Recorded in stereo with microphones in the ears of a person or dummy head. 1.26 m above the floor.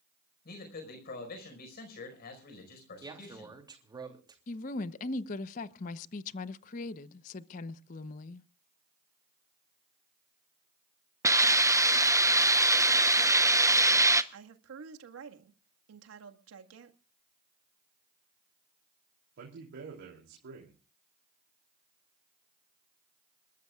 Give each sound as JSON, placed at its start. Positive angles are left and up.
{"t": 0.5, "sound": "a man speaking", "side_deg": 55, "distance_m": 5.0}
{"t": 3.0, "sound": "a man speaking", "side_deg": -15, "distance_m": 2.5}
{"t": 4.5, "sound": "a woman speaking", "side_deg": 45, "distance_m": 0.7}
{"t": 11.2, "sound": "a hiss", "side_deg": -20, "distance_m": 0.8}
{"t": 14.3, "sound": "a woman speaking", "side_deg": -80, "distance_m": 1.6}
{"t": 19.4, "sound": "a man speaking", "side_deg": -55, "distance_m": 3.0}